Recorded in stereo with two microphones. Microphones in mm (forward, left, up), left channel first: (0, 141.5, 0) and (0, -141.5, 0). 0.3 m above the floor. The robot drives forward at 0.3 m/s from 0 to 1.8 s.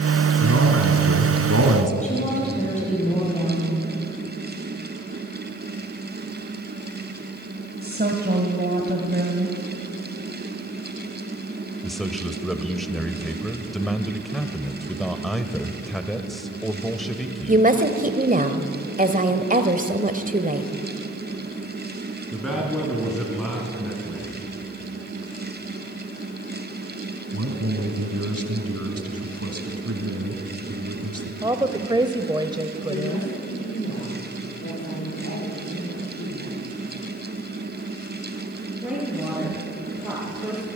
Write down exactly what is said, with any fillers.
Such a lot of them. The Socialist Revolutionary paper demanded a cabinet without either cadets or Bolsheviki. You mustn't keep me now, as I am ever so much too late. The bad weather was at last met. What more the dearest and dearest is requested for you? All but the crazy boy Jake put in. Rainwater, hot,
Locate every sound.
0.4 s a man speaking: 55° right (ahead or behind), 3 m; by 1.9 s 60° right (ahead or behind), 3 m
2.0 s a woman speaking: 25° left (ahead or behind), 8 m
7.8 s a woman speaking: 35° right (ahead or behind), 2 m
11.8 s a man speaking: centre (ahead or behind), 1.3 m
17.5 s a woman speaking: 30° right (ahead or behind), 1.4 m
22.3 s a man speaking: centre (ahead or behind), 3.5 m
27.3 s a man speaking: 55° right (ahead or behind), 2.5 m
31.4 s a woman speaking: 15° right (ahead or behind), 1.1 m
32.9 s a woman speaking: 45° left (ahead or behind), 7 m
38.8 s a woman speaking: 5° right (ahead or behind), 8 m